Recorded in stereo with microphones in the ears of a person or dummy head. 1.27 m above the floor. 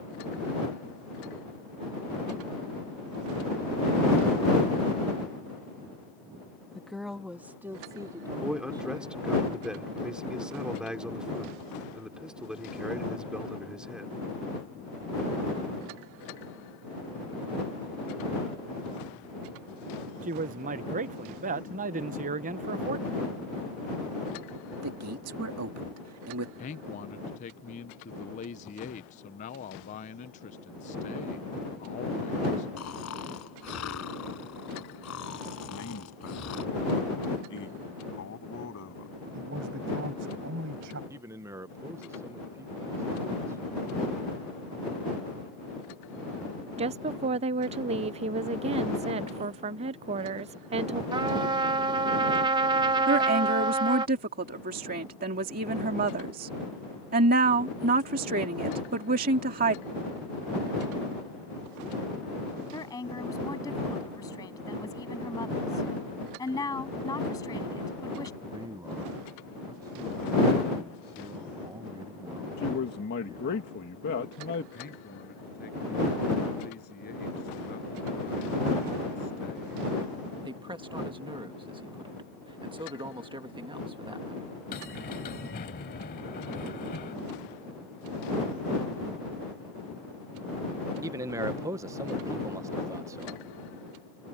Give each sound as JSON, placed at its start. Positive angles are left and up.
{"t": 6.8, "sound": "a woman speaking", "side_deg": 0}
{"t": 8.4, "sound": "a man speaking", "side_deg": -5}
{"t": 20.2, "sound": "a man speaking", "side_deg": -40}
{"t": 24.8, "sound": "a man speaking", "side_deg": -85}
{"t": 26.6, "sound": "a man speaking", "side_deg": 40}
{"t": 32.8, "sound": "snoring", "side_deg": 90}
{"t": 35.6, "sound": "a man speaking", "side_deg": 65}
{"t": 39.3, "sound": "a man speaking", "side_deg": -65}
{"t": 41.1, "sound": "a man speaking", "side_deg": -15}
{"t": 46.8, "sound": "a woman speaking", "side_deg": -35}
{"t": 51.1, "sound": "a trumpet", "side_deg": -25}
{"t": 53.1, "sound": "a woman speaking", "side_deg": -45}
{"t": 62.7, "sound": "a woman speaking", "side_deg": 15}
{"t": 68.4, "sound": "a man speaking", "side_deg": -20}
{"t": 72.6, "sound": "a man speaking", "side_deg": 50}
{"t": 74.7, "sound": "a man speaking", "side_deg": 45}
{"t": 80.5, "sound": "a woman speaking", "side_deg": -20}
{"t": 84.7, "sound": "a bell", "side_deg": 45}
{"t": 91.0, "sound": "a man speaking", "side_deg": -20}